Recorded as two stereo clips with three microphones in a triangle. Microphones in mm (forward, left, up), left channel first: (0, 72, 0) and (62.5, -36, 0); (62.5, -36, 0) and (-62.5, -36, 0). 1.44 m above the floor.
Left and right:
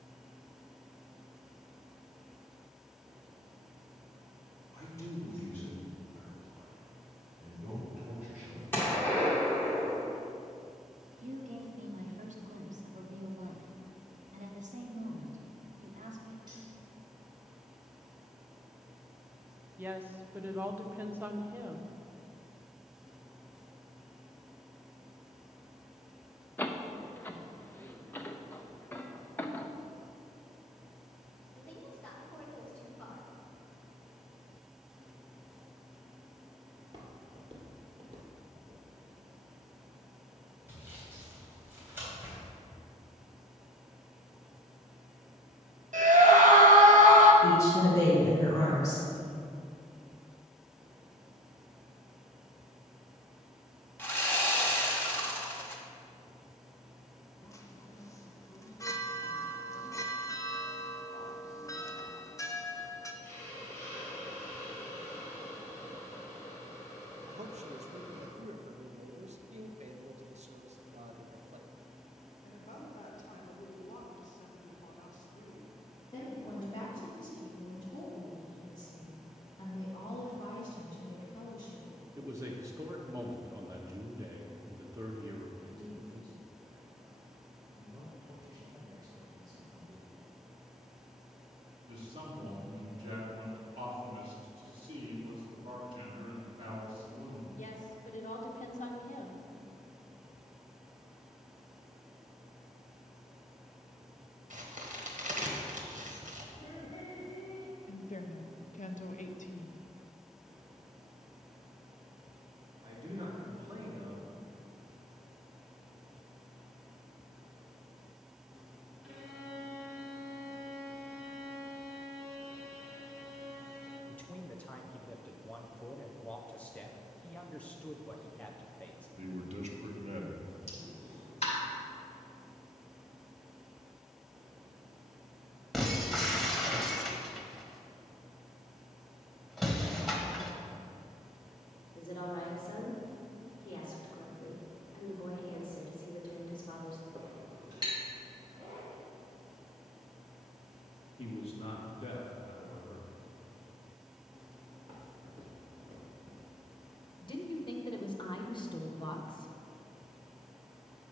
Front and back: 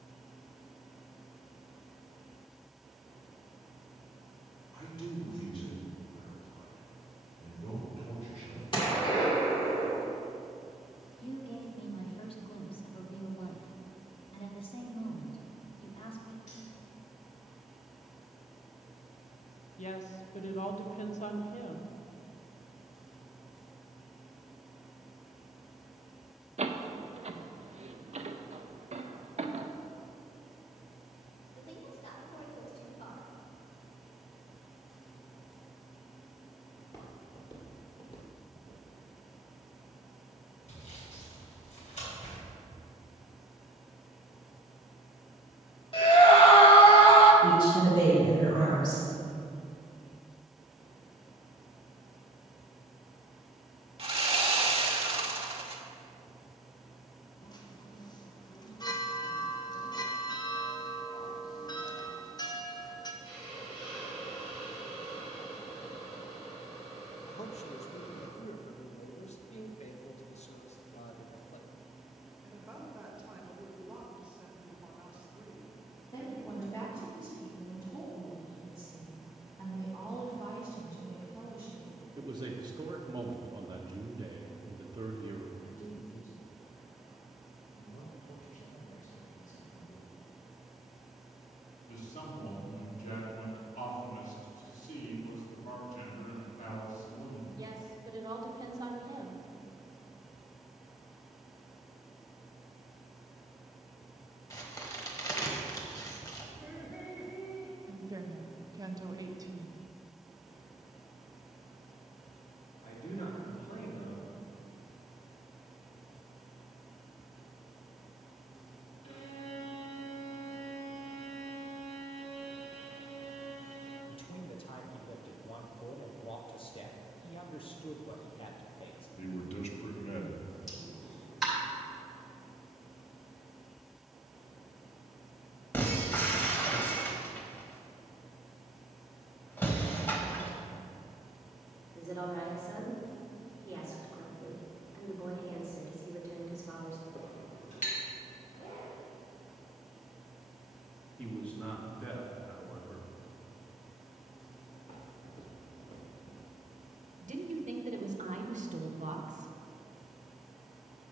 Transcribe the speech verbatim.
I do use it in normal torture show. You gave me my first glimpse of a real life, and at the same moment, you asked for it. Yes, but it all depends on him. Each had a babe in her arms. I hope she is really here for many years, being faithful to the service of God in the clinic. And about that time, a little light sat upon us three. Then he went back to his people and told them what he had seen, and they all advised him to make fellowship. It was a historic moment on that June day in the third year of the Crusades. The someone Jack went oftenest to see was the bartender in the Palace Saloon. Yes, but it all depends on him. Inferno, Canto eighteen. I do not complain, though. Between the time he lifted one foot and walked a step, he understood what he had to face. They were desperate men. Is it all right, son? He asked gruffly, and the boy answered as he returned his father's look. He was not dead, however. Didn't you think that it was I who stole the box?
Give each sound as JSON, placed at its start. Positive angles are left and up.
{"t": 4.7, "sound": "a man speaking", "azimuth_deg": 60, "distance_m": 3.0}
{"t": 8.7, "sound": "a gunshot", "azimuth_deg": 45, "distance_m": 2.5}
{"t": 11.2, "sound": "a woman speaking", "azimuth_deg": -45, "distance_m": 1.2}
{"t": 16.5, "sound": "keys jangling", "azimuth_deg": -5, "distance_m": 3.5}
{"t": 19.8, "sound": "a woman speaking", "azimuth_deg": 15, "distance_m": 0.7}
{"t": 26.6, "sound": "a door slam", "azimuth_deg": -170, "distance_m": 0.5}
{"t": 31.6, "sound": "a woman speaking", "azimuth_deg": 40, "distance_m": 1.9}
{"t": 36.8, "sound": "footsteps", "azimuth_deg": -55, "distance_m": 1.6}
{"t": 40.7, "sound": "sawing", "azimuth_deg": 10, "distance_m": 3.5}
{"t": 45.9, "sound": "a scream", "azimuth_deg": -50, "distance_m": 1.6}
{"t": 47.4, "sound": "a woman speaking", "azimuth_deg": 50, "distance_m": 1.8}
{"t": 54.0, "sound": "sawing", "azimuth_deg": -170, "distance_m": 1.1}
{"t": 57.4, "sound": "a chime", "azimuth_deg": 55, "distance_m": 0.6}
{"t": 63.2, "sound": "a hiss", "azimuth_deg": 50, "distance_m": 3.0}
{"t": 67.3, "sound": "a man speaking", "azimuth_deg": -30, "distance_m": 0.7}
{"t": 72.4, "sound": "a woman speaking", "azimuth_deg": 100, "distance_m": 1.6}
{"t": 76.1, "sound": "a woman speaking", "azimuth_deg": 60, "distance_m": 1.9}
{"t": 82.2, "sound": "a man speaking", "azimuth_deg": -125, "distance_m": 0.7}
{"t": 85.6, "sound": "a man speaking", "azimuth_deg": 0, "distance_m": 1.3}
{"t": 91.8, "sound": "a man speaking", "azimuth_deg": -15, "distance_m": 2.5}
{"t": 97.6, "sound": "a woman speaking", "azimuth_deg": 120, "distance_m": 1.0}
{"t": 104.5, "sound": "a crack", "azimuth_deg": -65, "distance_m": 1.2}
{"t": 106.5, "sound": "laughter", "azimuth_deg": 100, "distance_m": 2.5}
{"t": 107.9, "sound": "a woman speaking", "azimuth_deg": 120, "distance_m": 0.6}
{"t": 112.8, "sound": "a man speaking", "azimuth_deg": -5, "distance_m": 2.5}
{"t": 119.0, "sound": "a violin", "azimuth_deg": 25, "distance_m": 2.0}
{"t": 124.1, "sound": "a man speaking", "azimuth_deg": 40, "distance_m": 0.7}
{"t": 129.2, "sound": "a man speaking", "azimuth_deg": -35, "distance_m": 1.2}
{"t": 130.7, "sound": "a pop", "azimuth_deg": 90, "distance_m": 2.0}
{"t": 135.7, "sound": "breaking glass", "azimuth_deg": 30, "distance_m": 1.3}
{"t": 141.9, "sound": "a woman speaking", "azimuth_deg": 65, "distance_m": 3.0}
{"t": 147.2, "sound": "a clink", "azimuth_deg": -5, "distance_m": 1.8}
{"t": 148.5, "sound": "a zipper", "azimuth_deg": -5, "distance_m": 2.5}
{"t": 151.2, "sound": "a man speaking", "azimuth_deg": 80, "distance_m": 1.5}
{"t": 154.8, "sound": "footsteps", "azimuth_deg": -10, "distance_m": 3.0}
{"t": 157.2, "sound": "a woman speaking", "azimuth_deg": 170, "distance_m": 0.9}